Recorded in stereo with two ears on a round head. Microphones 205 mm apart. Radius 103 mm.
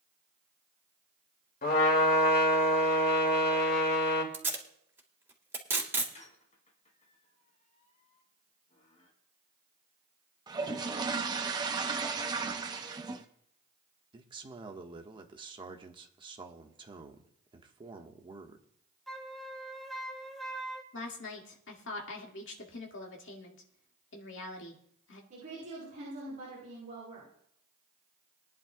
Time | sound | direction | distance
1.6 | a trumpet | 40° left (ahead or behind) | 2.5 m
4.3 | tape being pulled | 10° right (ahead or behind) | 2.5 m
6.1 | a squeak | 30° left (ahead or behind) | 2.5 m
10.5 | a toilet flushing | 15° right (ahead or behind) | 0.9 m
14.1 | a man speaking | 20° right (ahead or behind) | 1.2 m
19.1 | a flute | centre (ahead or behind) | 0.9 m
20.9 | a woman speaking | 55° left (ahead or behind) | 2 m
25.3 | a woman speaking | 35° right (ahead or behind) | 9.5 m